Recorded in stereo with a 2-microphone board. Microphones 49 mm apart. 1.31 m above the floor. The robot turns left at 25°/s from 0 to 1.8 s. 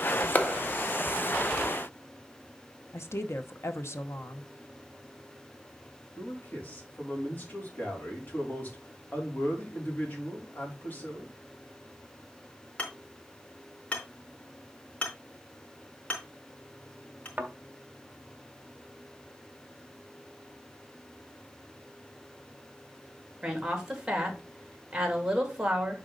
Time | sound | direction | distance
0.3 | a clap | 35° left (ahead or behind) | 1.4 m
2.9 | a woman speaking | 55° left (ahead or behind) | 0.9 m
6.2 | a man speaking | 40° left (ahead or behind) | 3 m
12.8 | hammering | 25° left (ahead or behind) | 4 m
17.4 | a thud | 25° right (ahead or behind) | 1.7 m
23.4 | a woman speaking | 10° right (ahead or behind) | 2.5 m